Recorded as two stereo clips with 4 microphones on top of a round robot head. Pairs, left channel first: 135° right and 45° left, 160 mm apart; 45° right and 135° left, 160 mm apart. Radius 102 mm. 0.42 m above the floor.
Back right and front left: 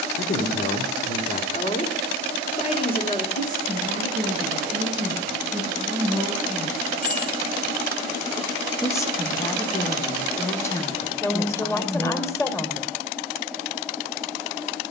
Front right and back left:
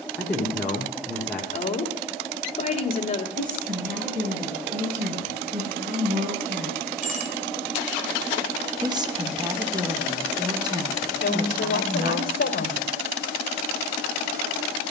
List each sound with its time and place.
0.1 s a man speaking: 130° right, 1.7 m
1.5 s a woman speaking: 90° right, 2 m
3.4 s a woman speaking: 175° left, 9 m
7.0 s a bicycle bell: 175° left, 6.5 m
8.8 s a woman speaking: 170° left, 1.4 m
11.2 s a woman speaking: 65° right, 2 m